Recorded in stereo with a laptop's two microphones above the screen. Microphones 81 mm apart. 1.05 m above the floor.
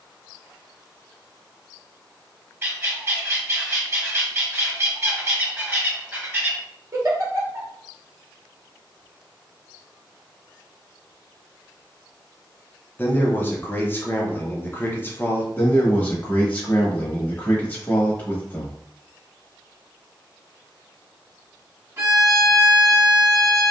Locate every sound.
2.6 s a bird: 25° right (ahead or behind), 1.3 m
6.9 s a giggle: 40° right (ahead or behind), 0.7 m
13.0 s a man speaking: 25° left (ahead or behind), 0.6 m
15.6 s a man speaking: 20° left (ahead or behind), 0.8 m
22.0 s a violin: 30° right (ahead or behind), 1.4 m